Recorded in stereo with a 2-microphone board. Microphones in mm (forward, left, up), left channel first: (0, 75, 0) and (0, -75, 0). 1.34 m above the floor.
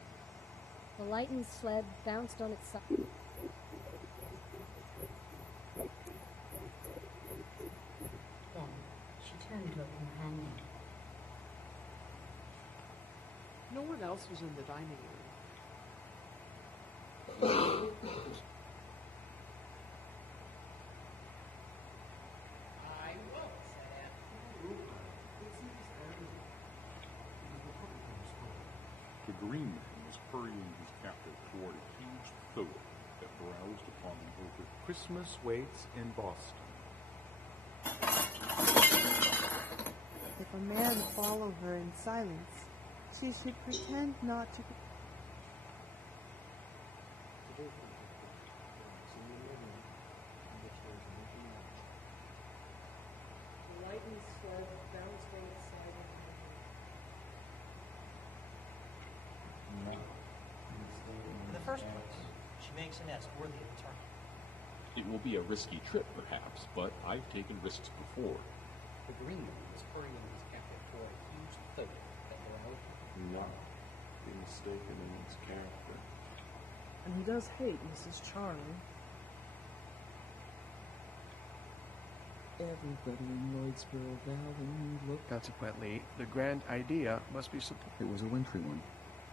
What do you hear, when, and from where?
1.0 s a woman speaking: 30° left (ahead or behind), 0.5 m
2.9 s scissors: centre (ahead or behind), 0.6 m
8.5 s a woman speaking: 10° left (ahead or behind), 5.5 m
13.7 s a woman speaking: 5° left (ahead or behind), 1.5 m
17.3 s a cough: 40° left (ahead or behind), 0.6 m
22.8 s a woman speaking: 90° left, 8.5 m
24.3 s a man speaking: centre (ahead or behind), 6 m
29.3 s a man speaking: 15° left (ahead or behind), 1.4 m
34.8 s a man speaking: 10° right (ahead or behind), 1.1 m
37.9 s dishes clattering: 15° left (ahead or behind), 0.9 m
40.4 s a woman speaking: 20° right (ahead or behind), 0.7 m
43.7 s a cowbell: 30° left (ahead or behind), 3.5 m
47.4 s a man speaking: 75° left (ahead or behind), 3.5 m
53.7 s a woman speaking: 75° left (ahead or behind), 4 m
59.4 s a man speaking: 70° left (ahead or behind), 8 m
61.5 s a man speaking: 5° left (ahead or behind), 3 m
65.0 s a man speaking: 35° left (ahead or behind), 1.3 m
69.1 s a man speaking: 85° left, 4.5 m
72.9 s a man speaking: 85° left, 4 m
77.0 s a woman speaking: 20° left (ahead or behind), 0.6 m
82.6 s a woman speaking: 30° left (ahead or behind), 1.0 m
85.3 s a man speaking: centre (ahead or behind), 0.6 m
88.0 s a man speaking: 25° left (ahead or behind), 0.7 m